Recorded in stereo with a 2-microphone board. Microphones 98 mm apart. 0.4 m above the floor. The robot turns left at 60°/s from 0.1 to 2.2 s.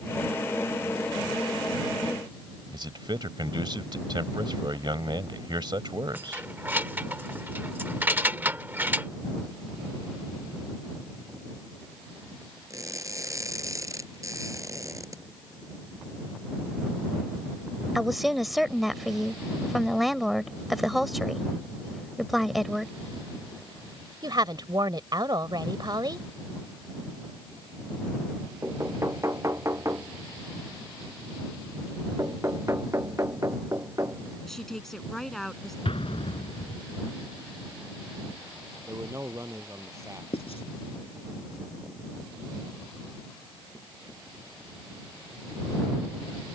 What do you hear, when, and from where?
2.7 s a man speaking: 50° right (ahead or behind)
6.1 s keys jangling: 20° right (ahead or behind)
12.7 s crushing: 35° right (ahead or behind)
17.9 s a woman speaking: centre (ahead or behind)
24.2 s a woman speaking: 45° right (ahead or behind)
28.6 s knocking: 30° right (ahead or behind)
34.5 s a woman speaking: 5° left (ahead or behind)
35.9 s an explosion: 75° left (ahead or behind)
38.9 s a man speaking: 30° right (ahead or behind)
40.3 s writing: 80° left